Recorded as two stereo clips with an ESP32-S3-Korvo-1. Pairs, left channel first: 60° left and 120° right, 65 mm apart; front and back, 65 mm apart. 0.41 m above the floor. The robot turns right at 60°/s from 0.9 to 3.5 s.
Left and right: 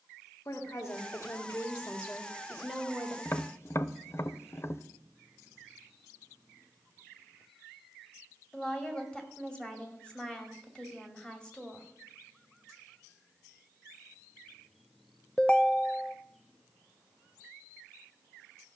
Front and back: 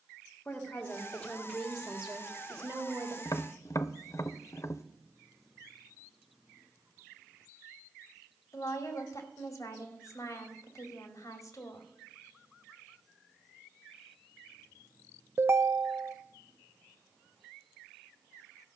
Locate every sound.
0.5 s a woman speaking: 45° left, 1.6 m; by 3.1 s straight behind, 1.6 m
3.2 s tapping: 10° left, 0.5 m; by 4.8 s 25° left, 0.5 m
8.5 s a woman speaking: 10° right, 2.5 m
15.4 s a ringtone: 135° left, 0.5 m